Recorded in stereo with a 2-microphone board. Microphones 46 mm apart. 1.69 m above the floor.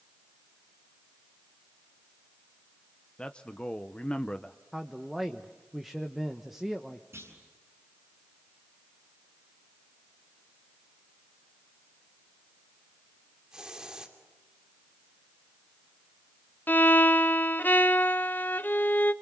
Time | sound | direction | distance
3.2 | a man speaking | 20° left (ahead or behind) | 0.7 m
4.7 | a man speaking | 5° right (ahead or behind) | 1.3 m
7.1 | a clunk | 70° right (ahead or behind) | 8.5 m
13.5 | a hiss | 15° right (ahead or behind) | 3 m
16.7 | a violin | 40° left (ahead or behind) | 1.0 m